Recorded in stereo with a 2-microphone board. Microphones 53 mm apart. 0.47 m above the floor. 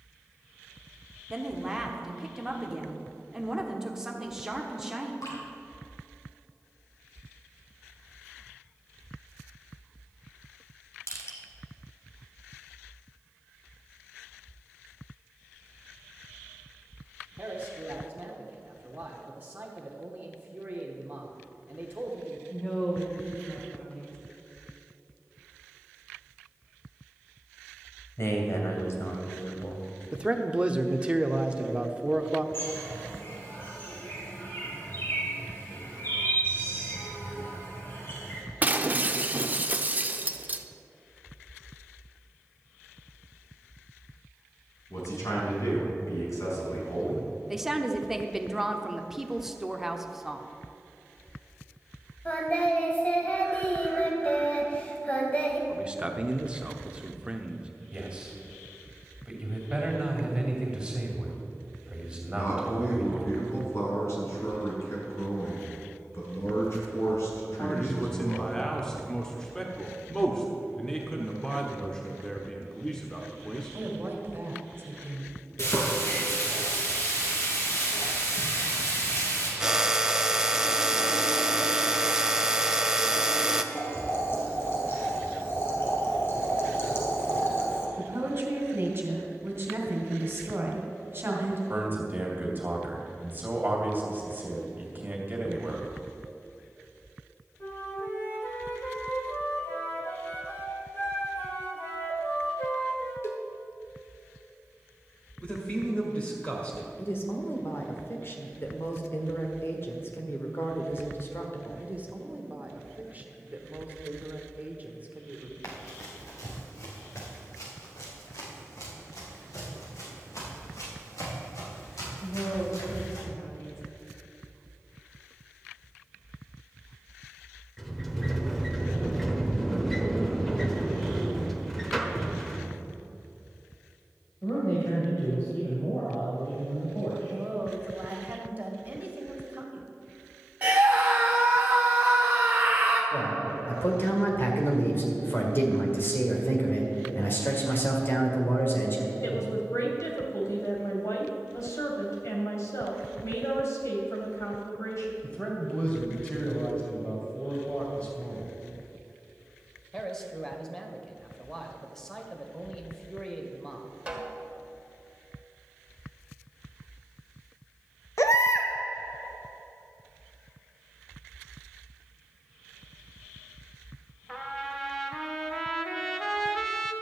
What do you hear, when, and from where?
1.3 s a woman speaking: 10° right (ahead or behind), 1.3 m
5.2 s dripping: 80° left, 3.5 m
11.1 s crushing: 60° left (ahead or behind), 1.6 m
17.4 s a man speaking: 30° right (ahead or behind), 1.1 m
22.5 s a woman speaking: 20° left (ahead or behind), 2.5 m
28.2 s a man speaking: 55° left (ahead or behind), 1.9 m
30.1 s a man speaking: 20° right (ahead or behind), 0.7 m
32.5 s a bird: 50° left (ahead or behind), 4 m
38.6 s breaking glass: 30° right (ahead or behind), 0.6 m
44.9 s a man speaking: 75° left (ahead or behind), 4 m
47.5 s a woman speaking: 5° right (ahead or behind), 0.7 m
52.2 s singing: 25° left (ahead or behind), 1.7 m
55.7 s a man speaking: 20° right (ahead or behind), 0.7 m
57.9 s a man speaking: 15° right (ahead or behind), 2.5 m
62.3 s a man speaking: 60° left (ahead or behind), 4 m
67.4 s a man speaking: 10° left (ahead or behind), 1.1 m
73.7 s a woman speaking: 40° right (ahead or behind), 1.8 m
75.6 s frying: 65° left (ahead or behind), 4.5 m
79.6 s a drill: 10° right (ahead or behind), 0.7 m
83.7 s boiling: 45° left (ahead or behind), 3 m
88.0 s a woman speaking: 45° right (ahead or behind), 2.5 m
91.7 s a man speaking: 35° right (ahead or behind), 2.5 m
97.6 s a flute: 45° left (ahead or behind), 2.5 m
103.2 s a cowbell: 50° left (ahead or behind), 1.1 m
105.4 s a man speaking: 25° left (ahead or behind), 1.8 m
107.0 s a woman speaking: 45° left (ahead or behind), 1.5 m
111.8 s a woman speaking: 30° right (ahead or behind), 1.3 m
115.6 s running footsteps: 60° left (ahead or behind), 2.5 m; by 123.2 s 85° left, 7.5 m
122.2 s a woman speaking: 55° left (ahead or behind), 2.5 m
127.8 s a sliding door: 5° left (ahead or behind), 1.2 m
134.4 s a man speaking: 60° left (ahead or behind), 2.5 m
137.1 s a woman speaking: 30° right (ahead or behind), 1.9 m
140.6 s a scream: 25° right (ahead or behind), 1.1 m
143.1 s a man speaking: 45° left (ahead or behind), 2 m
149.2 s a woman speaking: 65° left (ahead or behind), 2.5 m
155.2 s a man speaking: 20° left (ahead or behind), 2.5 m
159.9 s a man speaking: 10° left (ahead or behind), 1.5 m
164.1 s a snare drum: 25° right (ahead or behind), 1.4 m
168.2 s a baby crying: 65° left (ahead or behind), 1.1 m
174.3 s a trumpet: 5° left (ahead or behind), 1.1 m